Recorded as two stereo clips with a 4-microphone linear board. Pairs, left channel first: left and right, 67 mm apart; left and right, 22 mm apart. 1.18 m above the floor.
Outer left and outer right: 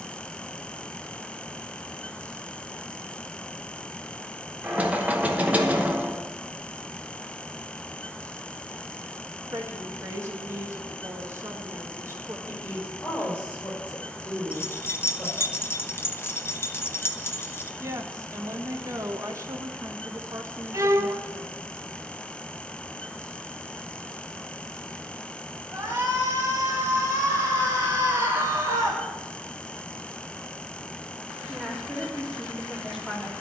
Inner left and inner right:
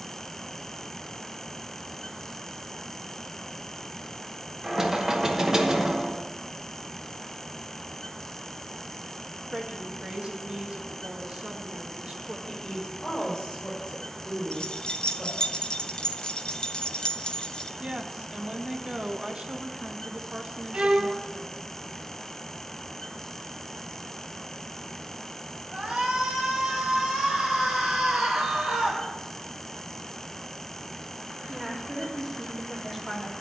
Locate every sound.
4.6 s knocking: 20° right (ahead or behind), 1.0 m
9.5 s a woman speaking: 45° right (ahead or behind), 1.6 m
12.5 s a woman speaking: 25° left (ahead or behind), 4.5 m
14.5 s keys jangling: 35° left (ahead or behind), 0.7 m
17.8 s a woman speaking: 50° right (ahead or behind), 1.1 m
20.7 s a violin: 45° right (ahead or behind), 0.6 m
25.7 s a shout: 40° right (ahead or behind), 1.7 m
31.5 s a woman speaking: centre (ahead or behind), 1.9 m